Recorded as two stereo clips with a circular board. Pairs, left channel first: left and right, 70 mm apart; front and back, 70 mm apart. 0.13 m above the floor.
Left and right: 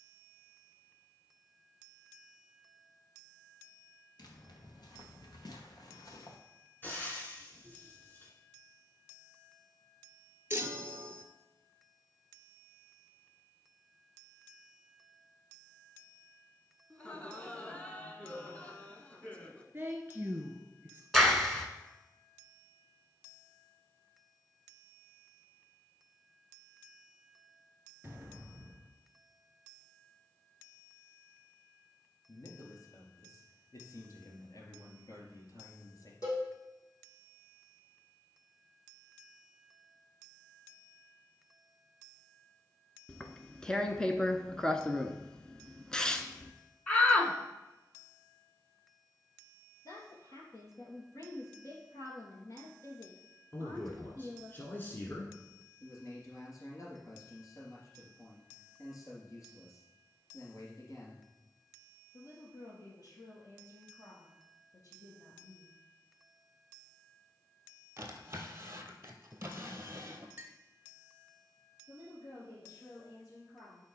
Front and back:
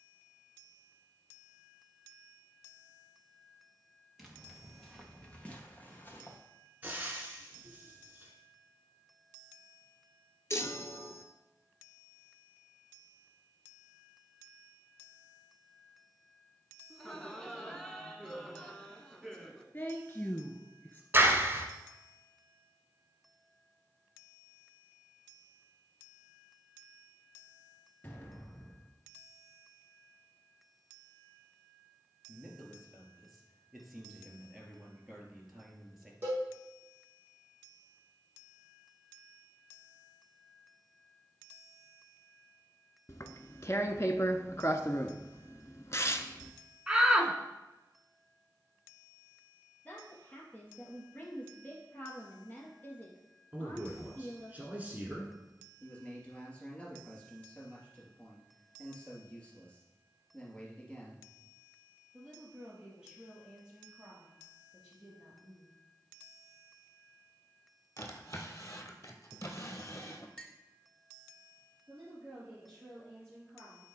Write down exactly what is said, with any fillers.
Thank you. Nicholas felt this. It seemed to him that everyone regarded the Italian in the same. Tearing paper across the room. Thus it happens that we bring this big problem in metaphysics Oh, onto good the ones. field of Shall I see her? He was made to answer another question so much to the point, and so useless. Then waited again. The little girl gave a shrill answering cry, but she did not move. The little girl gave a shrill answering cry,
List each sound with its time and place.
4.2 s footsteps: 95° left, 2.5 m; by 6.4 s 55° left, 2 m
6.8 s frying: 130° left, 1.7 m
10.5 s a chime: 40° right, 0.6 m
16.9 s laughter: 65° left, 1.1 m
19.7 s a woman speaking: 45° right, 2 m
21.1 s a clap: 175° left, 1.1 m
28.0 s an explosion: 45° right, 1.4 m
32.3 s a man speaking: 95° left, 2 m
36.2 s a cowbell: 120° left, 4 m
43.1 s tearing paper: 15° left, 0.6 m
46.9 s a shout: 120° left, 1.1 m
49.9 s a woman speaking: 70° left, 2.5 m
53.5 s a man speaking: 125° left, 1.4 m
55.8 s a man speaking: 70° left, 3 m
62.1 s a woman speaking: 105° left, 3 m
68.0 s a drawer: 40° right, 1.1 m
70.4 s a clink: 55° right, 1.0 m
71.9 s a woman speaking: 120° left, 3 m